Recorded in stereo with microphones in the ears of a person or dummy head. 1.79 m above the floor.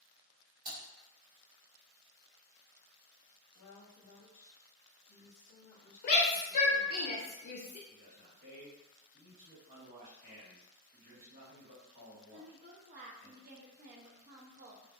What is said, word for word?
Mister Venus, you see. A, each with unwashed hands, he drinks nothing but palm water. When we go to class and begin to plan what Tom told,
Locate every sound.
0.7 s typing on a keyboard: 45° right (ahead or behind), 1.3 m
3.5 s a woman speaking: 70° left (ahead or behind), 0.6 m
6.0 s a shout: 45° left (ahead or behind), 0.6 m
7.9 s a man speaking: 50° right (ahead or behind), 1.8 m
12.3 s a woman speaking: 45° right (ahead or behind), 0.7 m